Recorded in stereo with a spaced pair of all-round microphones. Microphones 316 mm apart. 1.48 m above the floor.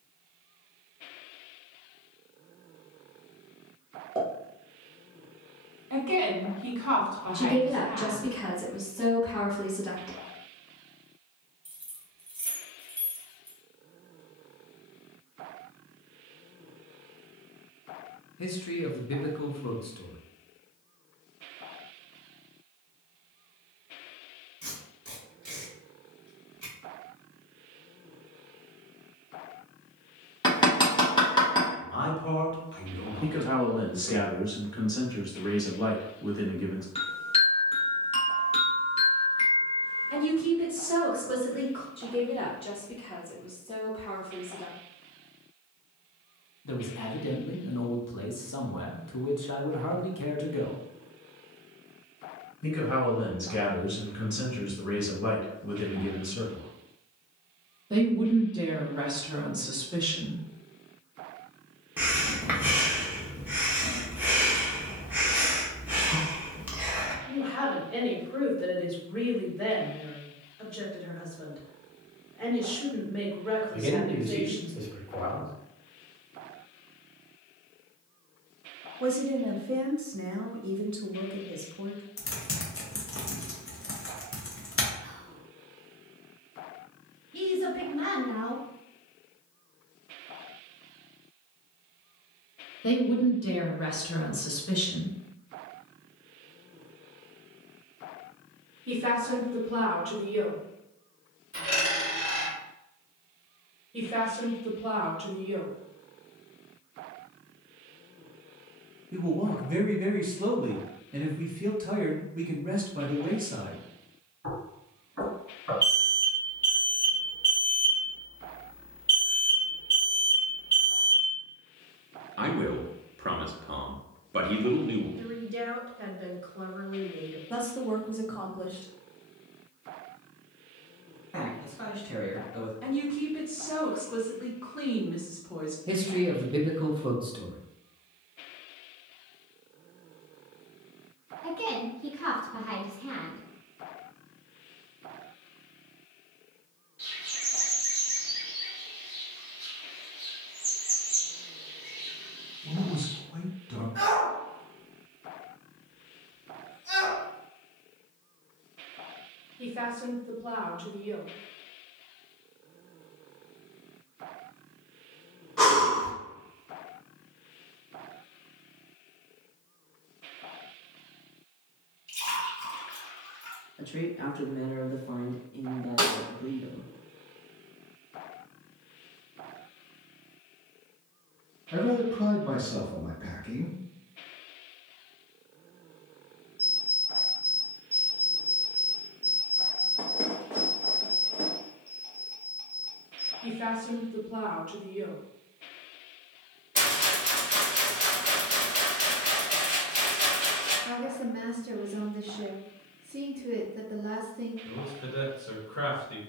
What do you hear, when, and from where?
4.2 s a pop: 15° right (ahead or behind), 1.1 m
5.9 s a woman speaking: 70° right (ahead or behind), 0.8 m
7.3 s a woman speaking: 5° left (ahead or behind), 1.6 m
11.7 s keys jangling: 15° right (ahead or behind), 0.7 m
18.4 s a man speaking: 55° left (ahead or behind), 0.5 m
24.6 s tape being pulled: 45° right (ahead or behind), 1.7 m
30.4 s hammering: 15° left (ahead or behind), 0.7 m
31.8 s a man speaking: 40° left (ahead or behind), 0.6 m
33.2 s a man speaking: 10° left (ahead or behind), 0.8 m
37.0 s a chime: 20° left (ahead or behind), 0.6 m
40.1 s a woman speaking: 5° right (ahead or behind), 1.5 m
42.0 s a woman speaking: 15° left (ahead or behind), 0.8 m
46.6 s a man speaking: 80° left, 0.6 m
52.6 s a man speaking: 70° left (ahead or behind), 1.0 m
57.9 s a woman speaking: 15° right (ahead or behind), 0.7 m
62.0 s breathing: 5° right (ahead or behind), 0.6 m
67.2 s a woman speaking: 5° left (ahead or behind), 1.2 m
73.7 s a man speaking: centre (ahead or behind), 1.4 m
79.0 s a woman speaking: 60° right (ahead or behind), 0.6 m
82.2 s typing on a keyboard: 45° left (ahead or behind), 0.5 m
85.0 s whispering: 40° right (ahead or behind), 1.1 m
87.3 s a woman speaking: 50° right (ahead or behind), 1.6 m
92.8 s a woman speaking: 50° left (ahead or behind), 0.8 m
98.9 s a woman speaking: 45° right (ahead or behind), 1.1 m
101.5 s a dropped coin: 45° right (ahead or behind), 1.6 m
103.9 s a woman speaking: 20° right (ahead or behind), 0.9 m
109.1 s a man speaking: 25° right (ahead or behind), 0.8 m
114.4 s knocking: 55° right (ahead or behind), 1.7 m
115.8 s an alarm: 5° left (ahead or behind), 1.7 m
122.4 s a man speaking: 35° right (ahead or behind), 0.5 m
125.2 s a woman speaking: 40° right (ahead or behind), 0.7 m
127.5 s a woman speaking: 5° left (ahead or behind), 0.6 m
131.3 s a man speaking: 5° left (ahead or behind), 1.5 m
132.8 s a woman speaking: 5° left (ahead or behind), 1.0 m
135.9 s a man speaking: 15° right (ahead or behind), 0.6 m
141.4 s a woman speaking: 55° right (ahead or behind), 1.6 m
147.0 s a bird: 5° right (ahead or behind), 1.1 m
152.6 s a man speaking: 5° right (ahead or behind), 0.9 m
153.9 s a shout: 35° right (ahead or behind), 1.4 m
159.6 s a woman speaking: 25° right (ahead or behind), 1.4 m
165.6 s breathing: centre (ahead or behind), 0.9 m
172.1 s a splash: 40° right (ahead or behind), 1.5 m
173.8 s a man speaking: 35° left (ahead or behind), 0.8 m
176.0 s a snare drum: 15° right (ahead or behind), 1.3 m
181.7 s a man speaking: 5° left (ahead or behind), 1.7 m
186.6 s an alarm clock: 10° right (ahead or behind), 0.8 m
193.4 s a woman speaking: 25° right (ahead or behind), 1.3 m
196.8 s a rattle: 25° right (ahead or behind), 1.3 m
200.8 s a woman speaking: 30° right (ahead or behind), 0.6 m
204.7 s a man speaking: 50° left (ahead or behind), 0.7 m